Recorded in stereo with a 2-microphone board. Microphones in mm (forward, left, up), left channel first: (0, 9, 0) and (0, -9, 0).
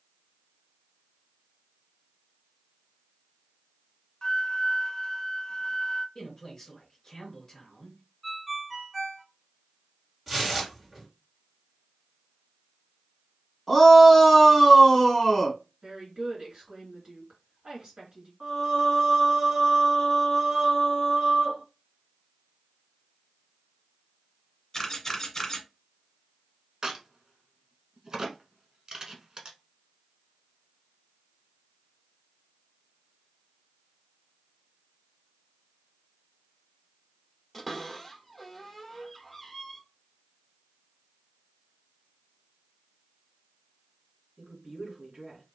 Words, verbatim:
In a place like Campbelltown, Oh! Very good, exclaimed the Duke. I expected you. Oh! They were beautifully dressed.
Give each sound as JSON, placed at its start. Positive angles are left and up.
{"t": 4.2, "sound": "a flute", "side_deg": 35, "distance_m": 0.8}
{"t": 6.2, "sound": "a man speaking", "side_deg": 15, "distance_m": 1.9}
{"t": 8.2, "sound": "a ringtone", "side_deg": -5, "distance_m": 0.9}
{"t": 10.3, "sound": "tearing paper", "side_deg": -20, "distance_m": 2.5}
{"t": 13.7, "sound": "a shout", "side_deg": 0, "distance_m": 1.2}
{"t": 15.8, "sound": "a woman speaking", "side_deg": -45, "distance_m": 2.5}
{"t": 18.4, "sound": "singing", "side_deg": 5, "distance_m": 1.5}
{"t": 24.7, "sound": "a camera shutter", "side_deg": 25, "distance_m": 1.1}
{"t": 26.8, "sound": "a crack", "side_deg": -40, "distance_m": 0.9}
{"t": 37.5, "sound": "a cupboard door", "side_deg": -5, "distance_m": 2.0}
{"t": 44.4, "sound": "a woman speaking", "side_deg": -45, "distance_m": 2.0}